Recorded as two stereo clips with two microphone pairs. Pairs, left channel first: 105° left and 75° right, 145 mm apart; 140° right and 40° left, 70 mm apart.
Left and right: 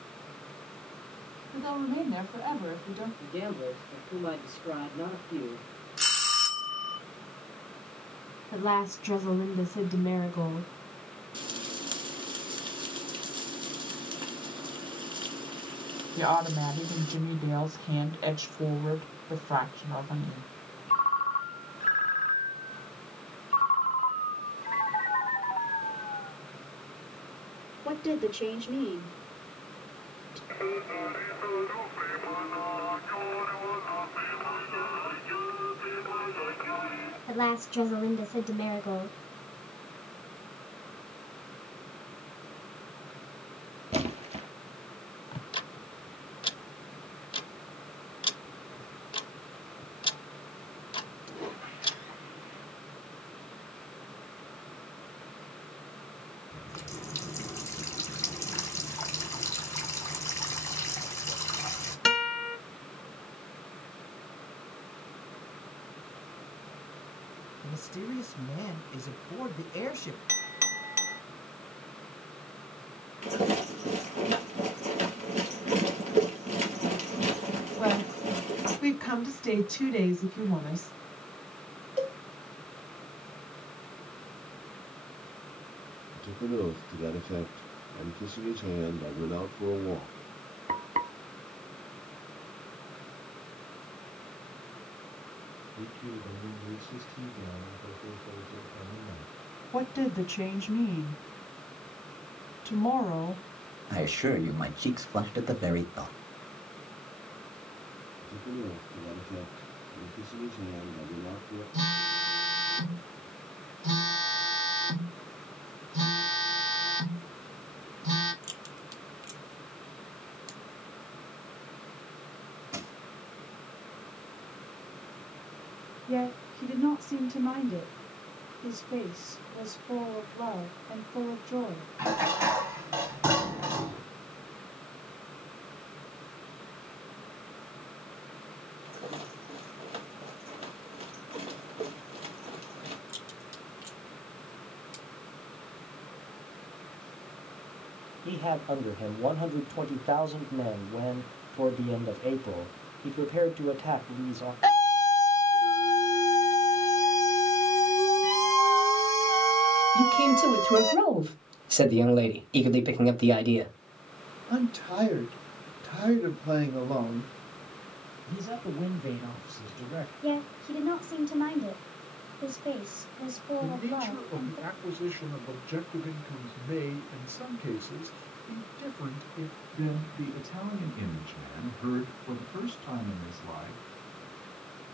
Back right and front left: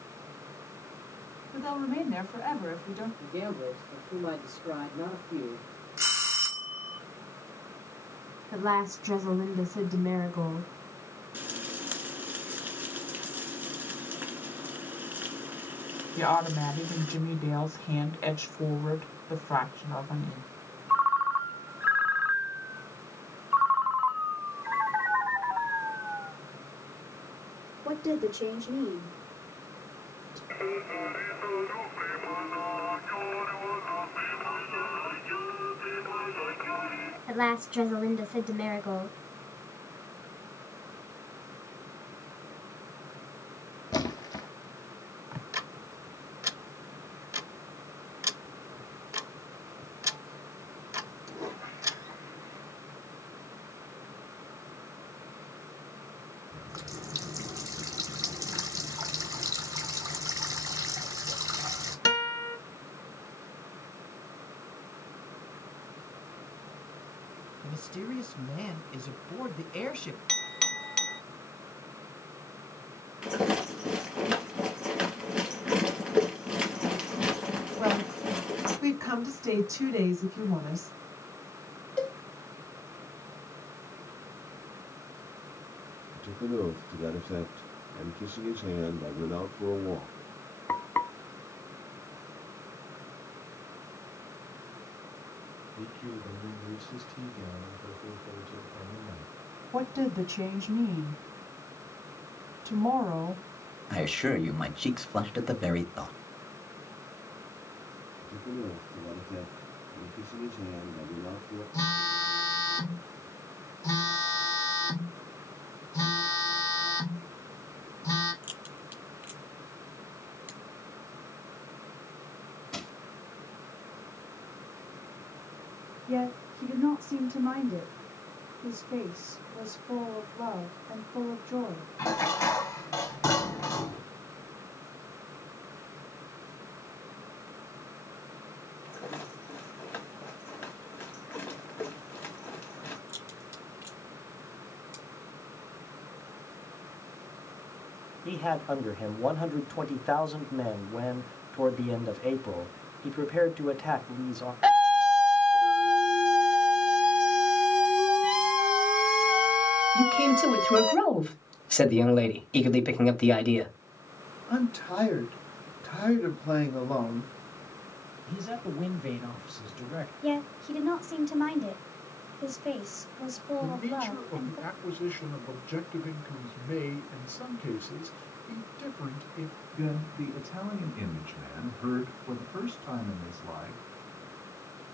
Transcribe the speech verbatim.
But they'll remain there forever if we don't. The gamblers, of whom I described not a few. At last, Dressalinda said to Marigold, the automatic in Jimmy Dale's hand edged forward the fraction of an inch. What did the change mean? At last, Dressalinda said to Marigold, a mysterious man is aboard the airship. Well, we've come to stay two days if you want us. I took an oath to that effect, and kissing his hand, I went out for a walk. What did the change mean? Tomorrow... I assure you my cheeks flushed at the very thought. I took an oath to that effect, and kissing his hand, I went out for Yet he did not seem to mind it. His face was full of love and full of joy. He had under him one hundred twenty thousand men when, toward the end of April, he prepared to attack Lee's office. You came to it through a grove, said the young lady, eagerly picking up the idea. I'm tired. Tired of playing alone. He's at the wind vane offices direct. Yet he did not seem to mind it. His face was full of love. The nature of the acquisition of objective incomes may, in some cases, be different if... Then the Italian image man heard for the first time in his life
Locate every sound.
1.5 s a woman speaking: 115° right, 2 m
3.2 s a man speaking: 5° right, 4 m
6.0 s a bell: 20° left, 1.9 m
8.5 s a woman speaking: 40° left, 1.9 m
11.3 s frying: 20° right, 1.2 m
16.2 s a woman speaking: 125° right, 1.5 m
20.9 s a ringtone: 95° left, 0.7 m
27.9 s a woman speaking: 10° left, 4 m
30.5 s singing: 160° left, 0.7 m
37.3 s a woman speaking: 85° left, 1.3 m
43.9 s a splash: 120° right, 0.8 m
45.3 s ticking: 65° left, 0.5 m
51.3 s a squeak: 5° left, 3.5 m
56.5 s a running tap: 40° left, 1.4 m
62.0 s a guitar: 165° right, 0.8 m
67.6 s a man speaking: 160° left, 1.1 m
70.3 s a clink: 85° right, 0.6 m
73.2 s a rattle: 35° right, 2.5 m
77.8 s a woman speaking: 25° left, 2 m
82.0 s a cowbell: 75° right, 1.7 m
86.2 s a man speaking: 20° right, 3 m
90.7 s frying: 90° right, 0.6 m
95.8 s a man speaking: 55° right, 3 m
99.7 s a woman speaking: 40° left, 1.6 m
103.9 s a man speaking: 40° right, 1.2 m
108.2 s a man speaking: 95° right, 3 m
111.7 s a phone buzzing: 105° right, 2.5 m
118.4 s a crack: 15° right, 1.4 m
122.7 s crushing: 75° right, 0.8 m
126.1 s a woman speaking: 10° right, 2.5 m
132.0 s dishes clattering: 140° right, 1.4 m
138.8 s a rattle: 100° right, 1.6 m
143.1 s a crack: 5° right, 3 m
148.2 s a man speaking: 65° right, 1.3 m
154.6 s a scream: 85° left, 1.0 m
159.9 s a man speaking: 85° right, 1.4 m
164.5 s a man speaking: 105° right, 1.1 m
168.3 s a man speaking: 30° right, 1.6 m
170.2 s a woman speaking: 55° right, 1.8 m
173.6 s a man speaking: 135° right, 1.1 m
179.7 s a man speaking: 20° right, 3 m